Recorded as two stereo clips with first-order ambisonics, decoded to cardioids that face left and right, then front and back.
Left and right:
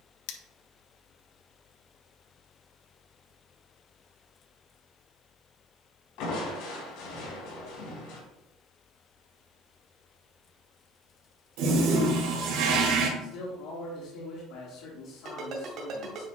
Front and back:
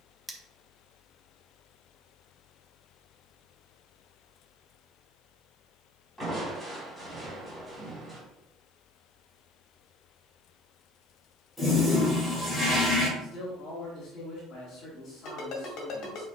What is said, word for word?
Still, all are distinguished by a certain solemn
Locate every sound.
0.3 s cutlery clinking: 90° left, 0.7 m
6.2 s crushing: 90° left, 3.5 m
11.6 s a toilet flushing: 85° right, 2.5 m
13.2 s a man speaking: 60° left, 1.7 m
15.2 s a ringtone: 40° right, 2 m